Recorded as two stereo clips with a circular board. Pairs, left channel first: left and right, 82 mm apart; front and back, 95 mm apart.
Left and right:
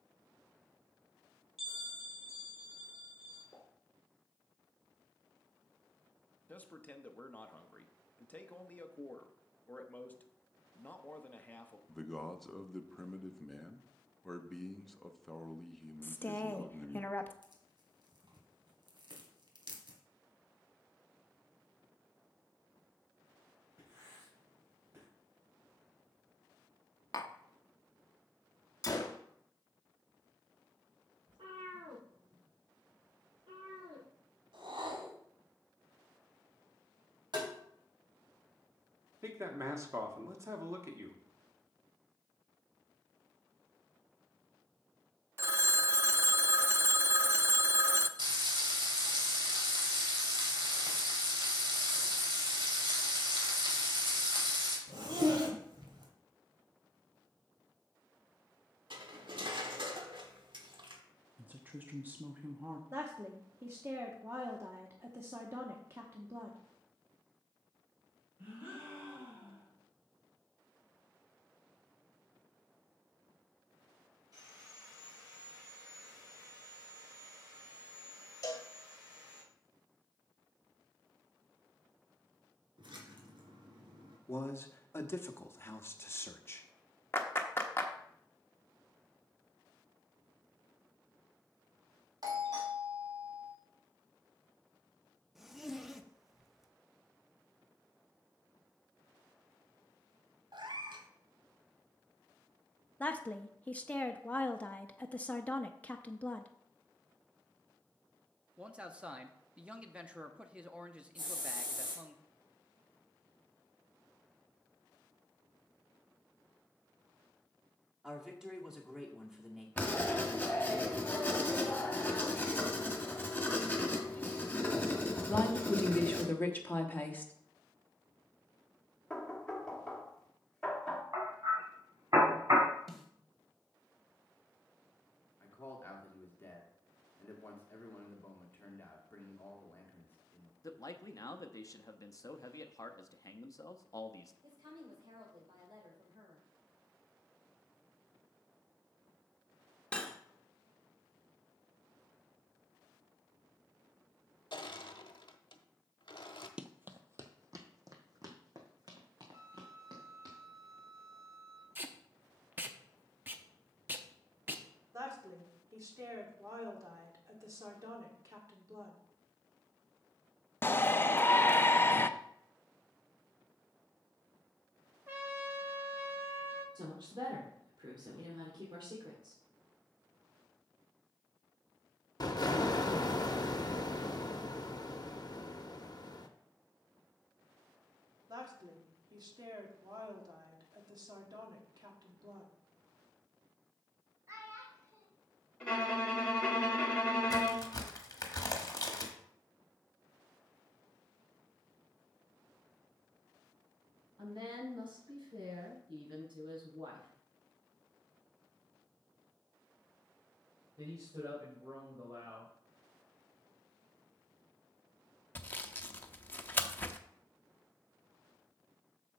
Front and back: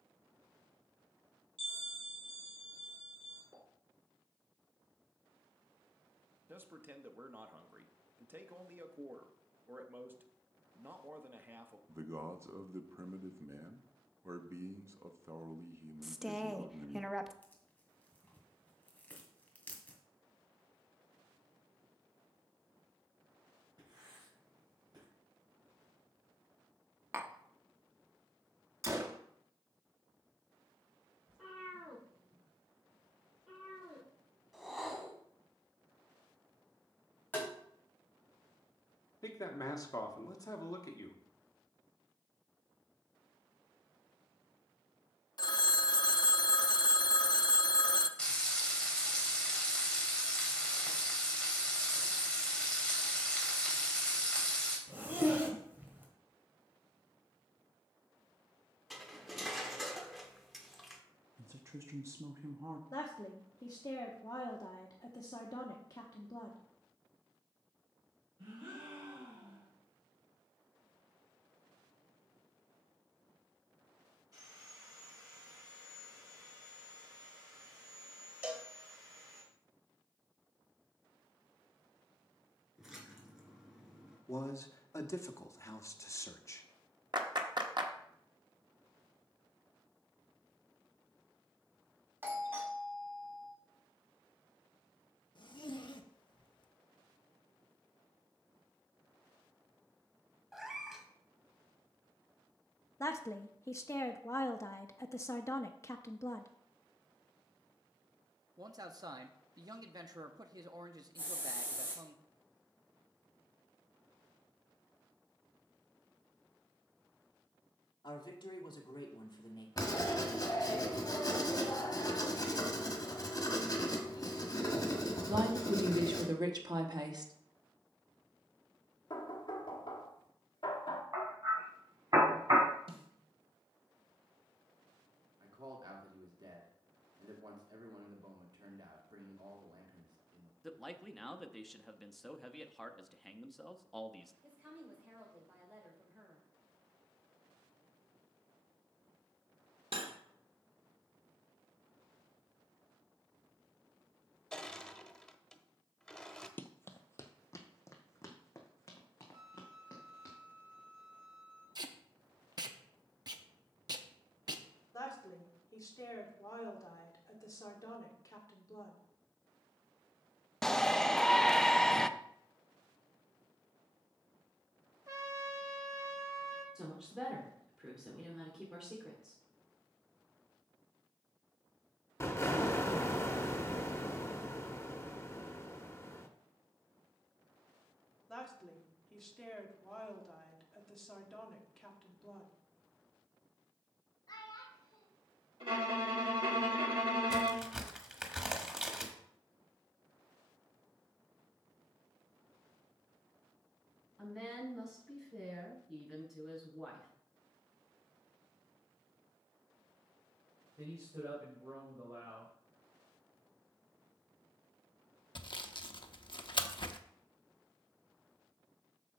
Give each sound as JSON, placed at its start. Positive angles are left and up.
{"t": 1.6, "sound": "a bell", "azimuth_deg": -175, "distance_m": 3.5}
{"t": 3.5, "sound": "a pop", "azimuth_deg": 130, "distance_m": 2.0}
{"t": 6.5, "sound": "a man speaking", "azimuth_deg": 135, "distance_m": 0.8}
{"t": 11.9, "sound": "a man speaking", "azimuth_deg": 175, "distance_m": 0.7}
{"t": 16.0, "sound": "a woman speaking", "azimuth_deg": 95, "distance_m": 0.7}
{"t": 17.4, "sound": "tearing paper", "azimuth_deg": -75, "distance_m": 1.8}
{"t": 23.8, "sound": "writing", "azimuth_deg": -145, "distance_m": 4.0}
{"t": 27.1, "sound": "tapping", "azimuth_deg": 120, "distance_m": 0.6}
{"t": 28.8, "sound": "a gunshot", "azimuth_deg": 125, "distance_m": 0.9}
{"t": 31.3, "sound": "a cat meowing", "azimuth_deg": -95, "distance_m": 4.5}
{"t": 34.5, "sound": "a whoosh", "azimuth_deg": -90, "distance_m": 1.8}
{"t": 37.3, "sound": "tapping", "azimuth_deg": -70, "distance_m": 4.0}
{"t": 39.2, "sound": "a man speaking", "azimuth_deg": -45, "distance_m": 1.2}
{"t": 45.4, "sound": "a phone ringing", "azimuth_deg": -35, "distance_m": 0.5}
{"t": 48.2, "sound": "frying", "azimuth_deg": -80, "distance_m": 2.5}
{"t": 54.9, "sound": "a zipper", "azimuth_deg": -110, "distance_m": 1.7}
{"t": 58.9, "sound": "cutlery clinking", "azimuth_deg": -90, "distance_m": 1.2}
{"t": 61.4, "sound": "a woman speaking", "azimuth_deg": -145, "distance_m": 0.8}
{"t": 62.9, "sound": "a woman speaking", "azimuth_deg": -40, "distance_m": 0.9}
{"t": 68.4, "sound": "a gasp", "azimuth_deg": -155, "distance_m": 5.0}
{"t": 74.3, "sound": "sawing", "azimuth_deg": -130, "distance_m": 5.5}
{"t": 78.4, "sound": "a cowbell", "azimuth_deg": 110, "distance_m": 1.3}
{"t": 82.8, "sound": "a splash", "azimuth_deg": -95, "distance_m": 2.0}
{"t": 84.3, "sound": "a man speaking", "azimuth_deg": 45, "distance_m": 0.9}
{"t": 87.1, "sound": "a clap", "azimuth_deg": 150, "distance_m": 1.0}
{"t": 92.2, "sound": "a doorbell", "azimuth_deg": -115, "distance_m": 2.0}
{"t": 95.3, "sound": "a zipper", "azimuth_deg": -5, "distance_m": 0.7}
{"t": 100.5, "sound": "a cat meowing", "azimuth_deg": -95, "distance_m": 1.2}
{"t": 103.0, "sound": "a woman speaking", "azimuth_deg": 30, "distance_m": 0.6}
{"t": 108.6, "sound": "a man speaking", "azimuth_deg": -160, "distance_m": 0.7}
{"t": 111.2, "sound": "a hiss", "azimuth_deg": -110, "distance_m": 4.0}
{"t": 118.0, "sound": "a man speaking", "azimuth_deg": -10, "distance_m": 1.8}
{"t": 119.8, "sound": "writing", "azimuth_deg": 25, "distance_m": 1.6}
{"t": 125.3, "sound": "a woman speaking", "azimuth_deg": 150, "distance_m": 1.2}
{"t": 129.1, "sound": "knocking", "azimuth_deg": 10, "distance_m": 1.2}
{"t": 131.1, "sound": "hammering", "azimuth_deg": -135, "distance_m": 2.5}
{"t": 132.9, "sound": "a snare drum", "azimuth_deg": 180, "distance_m": 1.3}
{"t": 135.4, "sound": "a man speaking", "azimuth_deg": 150, "distance_m": 1.4}
{"t": 140.6, "sound": "a man speaking", "azimuth_deg": 85, "distance_m": 0.6}
{"t": 144.4, "sound": "a woman speaking", "azimuth_deg": -110, "distance_m": 3.5}
{"t": 149.9, "sound": "cutlery clinking", "azimuth_deg": 165, "distance_m": 0.9}
{"t": 154.5, "sound": "crushing", "azimuth_deg": 80, "distance_m": 0.9}
{"t": 156.6, "sound": "running footsteps", "azimuth_deg": -35, "distance_m": 0.7}
{"t": 159.3, "sound": "a flute", "azimuth_deg": -140, "distance_m": 3.0}
{"t": 161.8, "sound": "tape being pulled", "azimuth_deg": -150, "distance_m": 0.7}
{"t": 164.9, "sound": "a woman speaking", "azimuth_deg": -50, "distance_m": 2.0}
{"t": 170.6, "sound": "a shout", "azimuth_deg": 80, "distance_m": 0.5}
{"t": 175.1, "sound": "a trumpet", "azimuth_deg": -145, "distance_m": 1.1}
{"t": 176.8, "sound": "a woman speaking", "azimuth_deg": -100, "distance_m": 2.5}
{"t": 182.2, "sound": "an explosion", "azimuth_deg": 60, "distance_m": 0.9}
{"t": 188.3, "sound": "a woman speaking", "azimuth_deg": -85, "distance_m": 1.7}
{"t": 194.3, "sound": "a child speaking", "azimuth_deg": -40, "distance_m": 2.5}
{"t": 195.6, "sound": "a violin", "azimuth_deg": 165, "distance_m": 3.0}
{"t": 197.3, "sound": "a crack", "azimuth_deg": 100, "distance_m": 1.3}
{"t": 204.2, "sound": "a woman speaking", "azimuth_deg": -95, "distance_m": 4.5}
{"t": 210.8, "sound": "a man speaking", "azimuth_deg": -130, "distance_m": 2.5}
{"t": 215.3, "sound": "sawing", "azimuth_deg": 25, "distance_m": 0.7}